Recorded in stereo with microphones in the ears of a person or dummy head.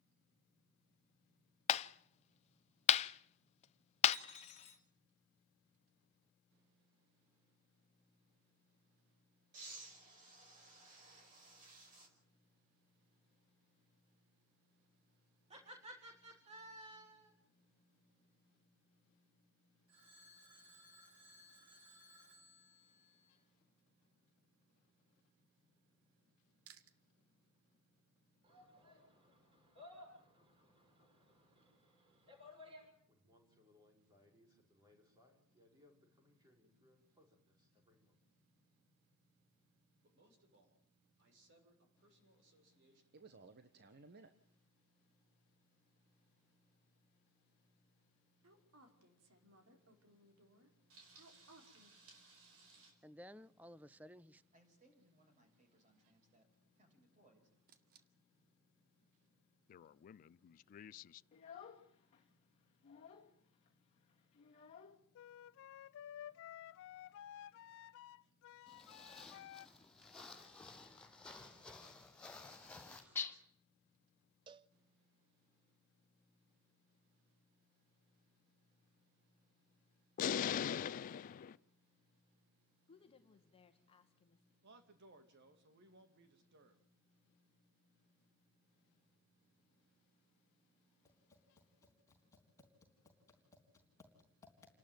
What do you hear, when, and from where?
1.7 s a clap: 40° left (ahead or behind), 0.7 m
4.1 s cutlery clinking: 30° left (ahead or behind), 2 m
9.5 s breathing: 40° right (ahead or behind), 5.5 m
15.5 s laughter: 35° right (ahead or behind), 4.5 m
19.9 s a phone ringing: 75° right (ahead or behind), 8 m
26.7 s chewing: 75° right (ahead or behind), 1.5 m
28.4 s a shout: 25° right (ahead or behind), 7 m
33.1 s a man speaking: 25° right (ahead or behind), 5 m
40.0 s a man speaking: 60° right (ahead or behind), 7 m
43.1 s a man speaking: 55° right (ahead or behind), 1.2 m
48.4 s a woman speaking: 90° right, 4.5 m
50.9 s frying: 75° right (ahead or behind), 4.5 m
53.0 s a man speaking: 5° right (ahead or behind), 0.7 m
54.5 s a man speaking: 40° right (ahead or behind), 7.5 m
57.7 s a camera shutter: 50° right (ahead or behind), 1.9 m
59.7 s a man speaking: 50° left (ahead or behind), 0.6 m
61.3 s a child speaking: 35° left (ahead or behind), 2 m
65.2 s a flute: 65° left (ahead or behind), 0.6 m
68.7 s footsteps: 5° left (ahead or behind), 3.5 m; by 73.0 s 10° left (ahead or behind), 5.5 m
73.2 s dishes clattering: 15° left (ahead or behind), 2.5 m
74.5 s a cowbell: 25° right (ahead or behind), 0.8 m
80.2 s an explosion: 50° left (ahead or behind), 0.7 m
82.9 s a woman speaking: 25° left (ahead or behind), 1.8 m
84.6 s a man speaking: 65° right (ahead or behind), 2 m
91.0 s tapping: 10° left (ahead or behind), 3.5 m